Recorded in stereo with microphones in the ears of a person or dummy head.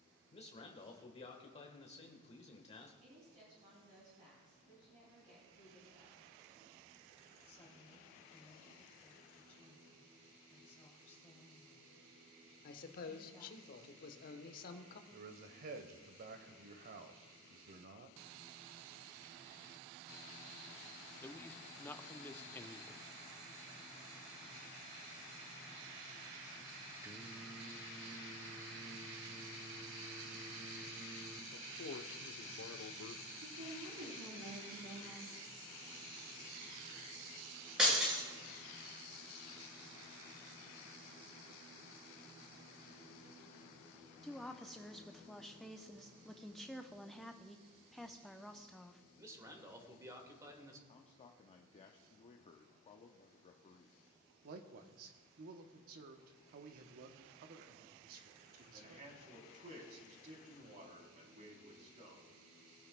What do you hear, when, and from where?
0.3 s a man speaking: 35° left (ahead or behind), 1.3 m
3.0 s a woman speaking: 40° right (ahead or behind), 3 m
7.5 s a woman speaking: 15° left (ahead or behind), 2.5 m
12.6 s a man speaking: 55° left (ahead or behind), 1.1 m
15.1 s a man speaking: 50° right (ahead or behind), 1.0 m
21.2 s a man speaking: 10° left (ahead or behind), 0.6 m
27.0 s singing: 10° right (ahead or behind), 0.6 m
31.5 s a man speaking: 70° left (ahead or behind), 0.9 m
33.4 s a woman speaking: 80° right, 3.5 m
37.8 s breaking glass: 5° right (ahead or behind), 4 m
44.2 s a woman speaking: centre (ahead or behind), 0.6 m
49.2 s a man speaking: 15° right (ahead or behind), 1.8 m
50.9 s a man speaking: 30° left (ahead or behind), 0.6 m
54.4 s a man speaking: 50° right (ahead or behind), 0.9 m
58.7 s a man speaking: 40° right (ahead or behind), 3.5 m